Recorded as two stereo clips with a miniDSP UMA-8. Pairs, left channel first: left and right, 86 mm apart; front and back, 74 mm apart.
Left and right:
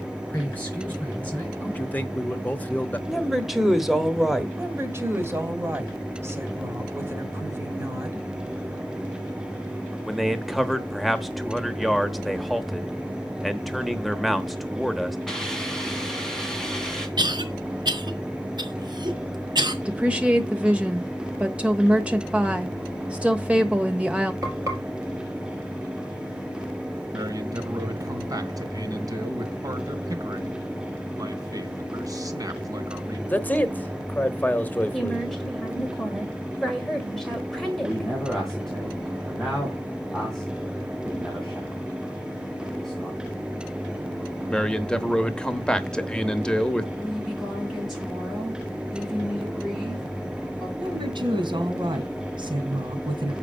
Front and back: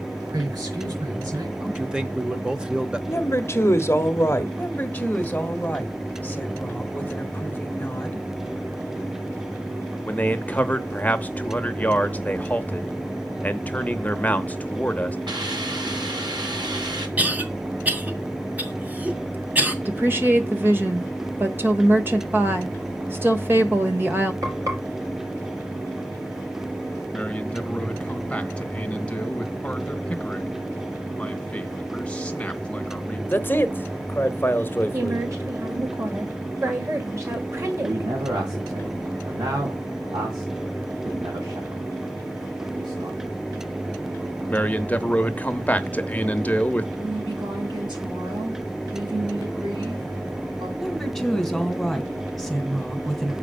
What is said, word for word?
Excuse me, is that? Don't you think we would both feel better? Number two is all right. Number two is all right, said Rob with an approving nod. When they had covered perhaps two hundred yards, they halted, and turning their mounts toward us. Depreciate the vision, but till the merchant buy, still fable in the isle. Marion never would come back to Annandale with Arthur Pickering. My faith snapped like a reed. That's it, cried Files joyfully. He emerged behind the corner, where I heard him shout, Brendan! We never ascertained. Now, last, we never shall. Marion Devereaux had come back to Annandale with... Will you be gone again tomorrow, leaving me to grieve? Well, number two is all right, said Rob with an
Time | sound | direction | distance
0.3 | a man speaking | 160° left | 4.5 m
1.6 | a man speaking | 115° left | 0.8 m
3.1 | a woman speaking | 5° right | 1.1 m
4.5 | a woman speaking | 55° right | 1.5 m
10.1 | a man speaking | straight ahead | 0.9 m
15.3 | a hiss | 175° left | 2.5 m
17.2 | a cough | 115° right | 2 m
19.9 | a woman speaking | 155° right | 1.3 m
24.4 | frying | 140° right | 4 m
27.1 | a man speaking | 70° right | 1.6 m
33.3 | a man speaking | 35° left | 1.0 m
34.9 | a woman speaking | 175° left | 1.7 m
37.8 | a man speaking | straight behind | 3 m
44.5 | a man speaking | 25° left | 0.9 m
47.0 | a woman speaking | straight behind | 7 m
50.8 | a woman speaking | 85° right | 2.0 m